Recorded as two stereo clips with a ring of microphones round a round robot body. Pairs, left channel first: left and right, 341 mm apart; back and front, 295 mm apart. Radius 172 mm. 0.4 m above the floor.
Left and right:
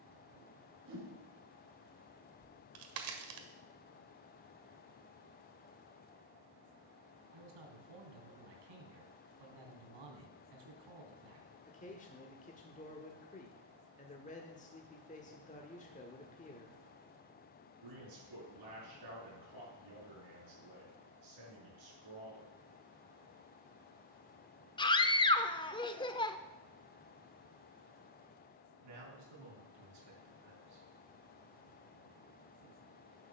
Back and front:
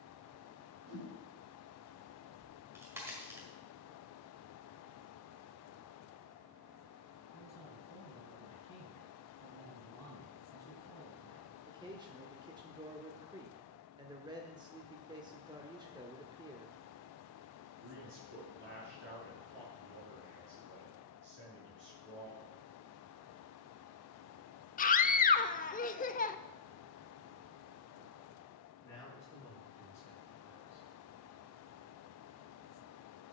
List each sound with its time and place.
0.8 s a whoosh: 40° right, 2.5 m
2.4 s a crack: 80° right, 1.6 m
7.3 s a man speaking: 100° right, 3 m
11.7 s a man speaking: 55° left, 1.2 m
17.8 s a man speaking: 60° right, 7 m
24.8 s a scream: 150° left, 0.8 m
28.8 s a man speaking: 95° right, 4.5 m